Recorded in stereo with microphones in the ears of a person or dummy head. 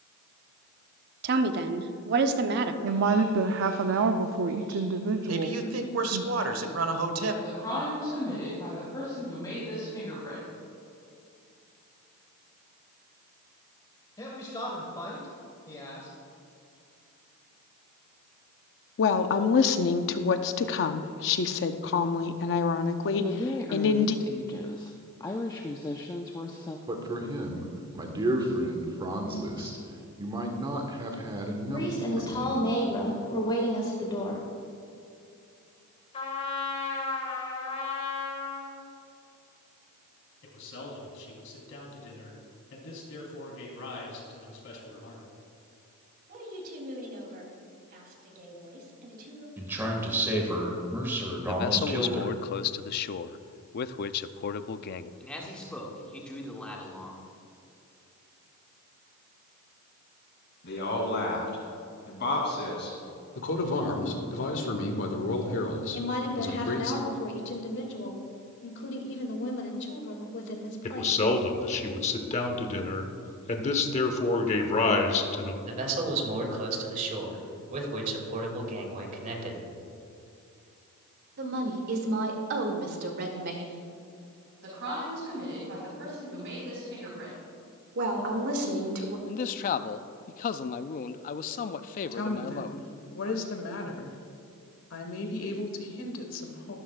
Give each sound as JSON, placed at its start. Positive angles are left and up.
{"t": 1.2, "sound": "a woman speaking", "side_deg": -60, "distance_m": 0.8}
{"t": 2.8, "sound": "a woman speaking", "side_deg": -65, "distance_m": 0.6}
{"t": 5.3, "sound": "a man speaking", "side_deg": -75, "distance_m": 1.3}
{"t": 7.4, "sound": "a woman speaking", "side_deg": 20, "distance_m": 3.0}
{"t": 14.2, "sound": "a man speaking", "side_deg": 20, "distance_m": 1.4}
{"t": 19.0, "sound": "a woman speaking", "side_deg": 65, "distance_m": 0.8}
{"t": 23.1, "sound": "a woman speaking", "side_deg": 15, "distance_m": 0.6}
{"t": 26.9, "sound": "a man speaking", "side_deg": -20, "distance_m": 1.2}
{"t": 31.6, "sound": "a woman speaking", "side_deg": 25, "distance_m": 1.9}
{"t": 36.1, "sound": "a trumpet", "side_deg": 40, "distance_m": 1.8}
{"t": 40.4, "sound": "a man speaking", "side_deg": 75, "distance_m": 3.5}
{"t": 46.3, "sound": "a woman speaking", "side_deg": -55, "distance_m": 3.0}
{"t": 49.6, "sound": "a man speaking", "side_deg": -15, "distance_m": 1.8}
{"t": 51.5, "sound": "a man speaking", "side_deg": 50, "distance_m": 0.5}
{"t": 55.2, "sound": "a man speaking", "side_deg": 10, "distance_m": 1.7}
{"t": 60.6, "sound": "a man speaking", "side_deg": 60, "distance_m": 3.0}
{"t": 63.4, "sound": "a man speaking", "side_deg": 70, "distance_m": 1.7}
{"t": 65.9, "sound": "a woman speaking", "side_deg": 65, "distance_m": 2.0}
{"t": 70.8, "sound": "a man speaking", "side_deg": 35, "distance_m": 1.1}
{"t": 75.7, "sound": "a man speaking", "side_deg": -50, "distance_m": 2.5}
{"t": 81.4, "sound": "a woman speaking", "side_deg": -50, "distance_m": 1.4}
{"t": 84.6, "sound": "a woman speaking", "side_deg": -60, "distance_m": 4.0}
{"t": 88.0, "sound": "a woman speaking", "side_deg": -50, "distance_m": 1.9}
{"t": 89.3, "sound": "a man speaking", "side_deg": 40, "distance_m": 0.6}
{"t": 92.1, "sound": "a woman speaking", "side_deg": 85, "distance_m": 1.5}